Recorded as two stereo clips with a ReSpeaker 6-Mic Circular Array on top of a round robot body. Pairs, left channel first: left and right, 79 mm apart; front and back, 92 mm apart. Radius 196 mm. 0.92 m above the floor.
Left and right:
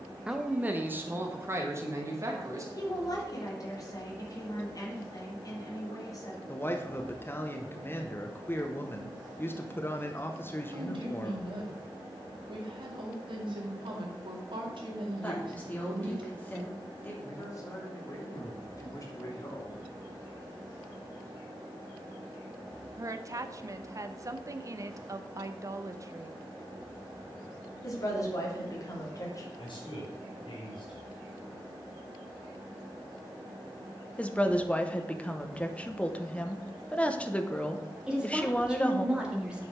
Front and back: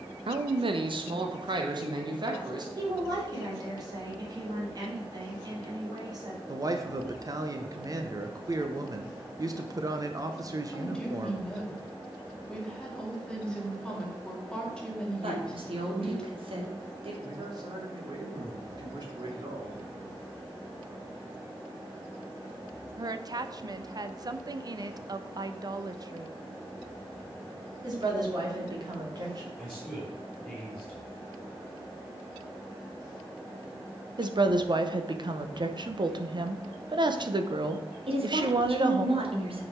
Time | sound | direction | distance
0.3 | a man speaking | 170° right | 0.8 m
2.8 | a woman speaking | 135° left | 3.5 m
6.5 | a man speaking | 145° left | 1.1 m
10.7 | a woman speaking | 80° right | 2.5 m
15.2 | a woman speaking | 160° left | 2.5 m
17.2 | a man speaking | 140° left | 3 m
23.0 | a woman speaking | 135° right | 0.7 m
27.8 | a woman speaking | 140° left | 3 m
29.6 | a man speaking | 95° left | 4.5 m
34.2 | a woman speaking | 160° left | 1.2 m
38.1 | a woman speaking | 170° right | 2 m